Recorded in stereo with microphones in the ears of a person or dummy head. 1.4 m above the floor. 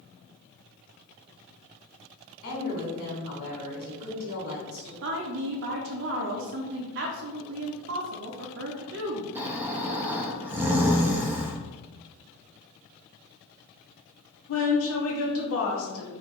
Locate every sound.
2.4 s a woman speaking: 60° left (ahead or behind), 1.8 m
5.0 s a woman speaking: 60° right (ahead or behind), 0.6 m
9.3 s snoring: 5° right (ahead or behind), 0.5 m
14.5 s a woman speaking: 70° left (ahead or behind), 1.0 m